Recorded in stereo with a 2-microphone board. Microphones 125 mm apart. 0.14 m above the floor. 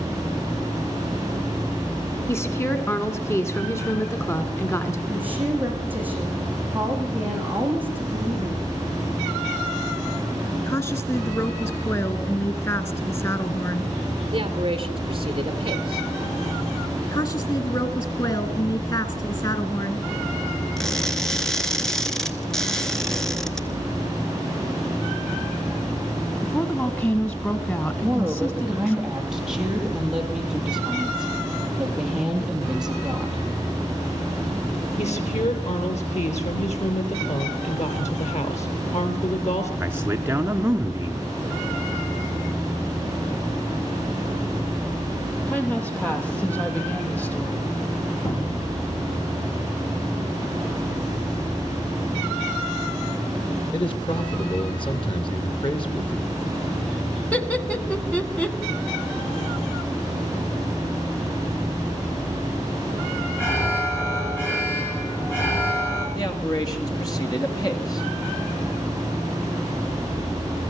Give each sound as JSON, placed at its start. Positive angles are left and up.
{"t": 2.3, "sound": "a woman speaking", "side_deg": 20, "distance_m": 1.5}
{"t": 5.1, "sound": "a woman speaking", "side_deg": -15, "distance_m": 8.0}
{"t": 10.7, "sound": "a woman speaking", "side_deg": 25, "distance_m": 1.7}
{"t": 14.3, "sound": "a man speaking", "side_deg": -40, "distance_m": 2.5}
{"t": 17.1, "sound": "a woman speaking", "side_deg": 35, "distance_m": 2.0}
{"t": 20.8, "sound": "crushing", "side_deg": 5, "distance_m": 1.7}
{"t": 26.4, "sound": "a woman speaking", "side_deg": 15, "distance_m": 1.2}
{"t": 28.0, "sound": "a woman speaking", "side_deg": -5, "distance_m": 4.5}
{"t": 35.0, "sound": "a woman speaking", "side_deg": 65, "distance_m": 3.0}
{"t": 39.8, "sound": "a man speaking", "side_deg": -20, "distance_m": 1.5}
{"t": 45.5, "sound": "a woman speaking", "side_deg": 15, "distance_m": 3.5}
{"t": 48.2, "sound": "a cupboard door", "side_deg": 45, "distance_m": 7.5}
{"t": 53.7, "sound": "a man speaking", "side_deg": 45, "distance_m": 1.7}
{"t": 57.3, "sound": "laughter", "side_deg": 10, "distance_m": 1.4}
{"t": 63.4, "sound": "an alarm", "side_deg": 20, "distance_m": 9.0}
{"t": 66.2, "sound": "a man speaking", "side_deg": 30, "distance_m": 2.5}